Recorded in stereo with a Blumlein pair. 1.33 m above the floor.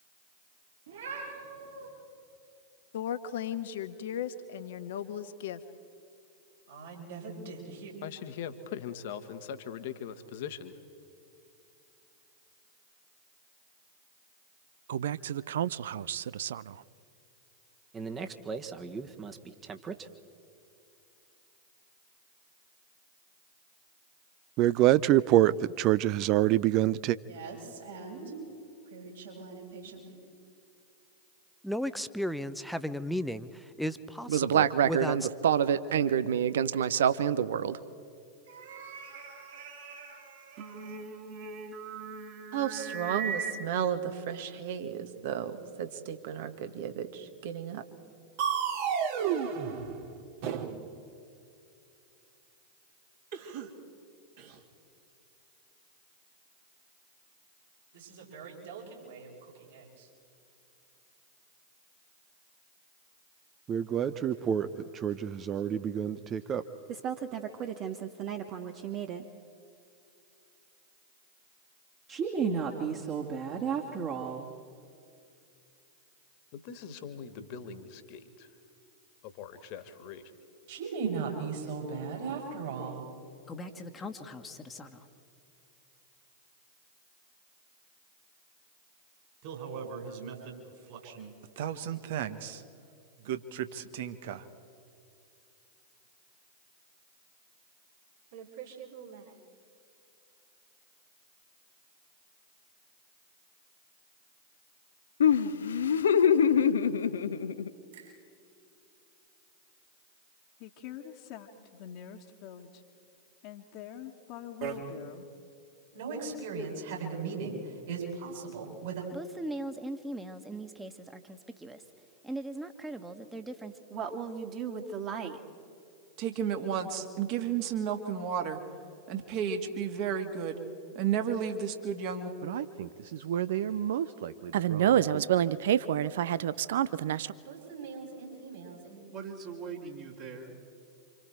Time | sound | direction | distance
0.9 | a cat meowing | 70° right | 9 m
2.9 | a woman speaking | 55° left | 1.4 m
6.7 | a woman speaking | 65° right | 7.5 m
8.0 | a man speaking | 55° left | 1.6 m
14.9 | a man speaking | 60° right | 0.6 m
17.9 | a man speaking | 20° right | 1.7 m
24.6 | a man speaking | 40° right | 0.5 m
27.2 | a woman speaking | 70° right | 9 m
31.6 | a man speaking | straight ahead | 0.9 m
34.3 | a man speaking | 65° right | 0.9 m
38.5 | a cat meowing | 65° right | 7.5 m
40.6 | singing | 35° right | 3 m
42.5 | a woman speaking | 55° right | 1.8 m
48.4 | crushing | 50° right | 2.5 m
53.3 | a cough | 55° right | 3.5 m
57.9 | a man speaking | 65° right | 7.5 m
63.7 | a man speaking | 25° right | 0.8 m
66.9 | a woman speaking | 40° right | 1.3 m
72.1 | a woman speaking | 30° right | 2.5 m
76.5 | a man speaking | 45° left | 2.0 m
80.7 | a woman speaking | 55° right | 6.5 m
83.5 | a man speaking | 20° left | 1.6 m
89.4 | a man speaking | 45° right | 5.5 m
91.4 | a man speaking | 55° right | 1.5 m
98.3 | a woman speaking | 60° right | 4 m
105.2 | laughter | 65° left | 1.1 m
107.9 | a finger snap | 60° right | 9.5 m
110.6 | a woman speaking | 45° left | 1.8 m
114.6 | a bicycle bell | 45° right | 3.5 m
115.9 | a man speaking | 60° right | 8.5 m
119.1 | a woman speaking | 10° right | 1.8 m
123.9 | a woman speaking | 35° right | 2.5 m
126.2 | a woman speaking | 45° right | 2.5 m
132.4 | a man speaking | 60° right | 0.7 m
134.5 | a woman speaking | 60° right | 0.7 m
137.4 | a woman speaking | 60° right | 7.5 m
139.1 | a man speaking | 45° right | 3 m